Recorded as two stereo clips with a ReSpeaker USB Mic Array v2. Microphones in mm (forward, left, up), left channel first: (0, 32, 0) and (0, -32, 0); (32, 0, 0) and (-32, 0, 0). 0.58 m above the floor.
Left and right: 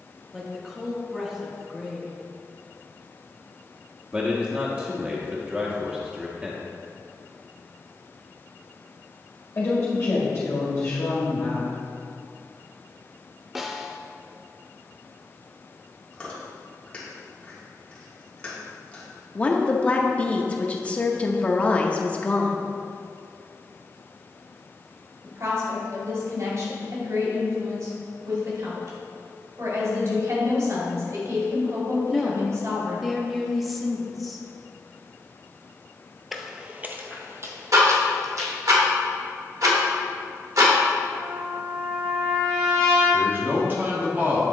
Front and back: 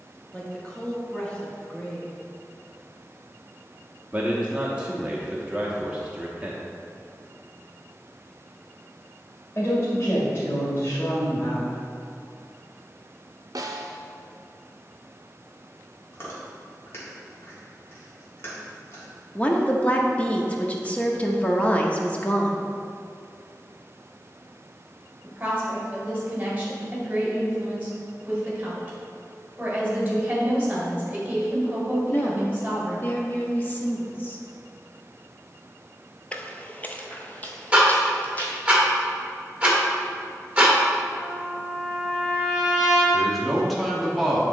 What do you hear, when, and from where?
0.3 s a woman speaking: 25° right, 1.0 m
4.1 s a man speaking: 130° right, 0.6 m
9.6 s a woman speaking: 50° left, 2.0 m
13.6 s a snare drum: 175° right, 0.6 m
16.1 s chewing: 25° left, 1.7 m
19.4 s a woman speaking: 45° left, 0.7 m
25.2 s a woman speaking: 110° right, 2 m
32.1 s a woman speaking: 5° right, 0.8 m
36.3 s footsteps: 5° left, 0.5 m; by 38.5 s 65° right, 1.4 m
37.7 s ticking: 110° right, 1.1 m
41.1 s a trumpet: 85° right, 2 m
43.1 s a man speaking: 90° right, 1.3 m